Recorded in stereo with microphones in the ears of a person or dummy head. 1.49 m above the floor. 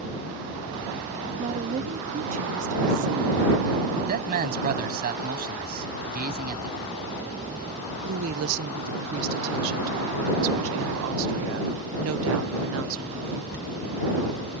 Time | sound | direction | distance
1.4 | a woman speaking | 40° right (ahead or behind) | ?
4.0 | a man speaking | 45° right (ahead or behind) | ?
8.0 | a woman speaking | 75° right (ahead or behind) | ?
13.5 | a dropped coin | 55° right (ahead or behind) | ?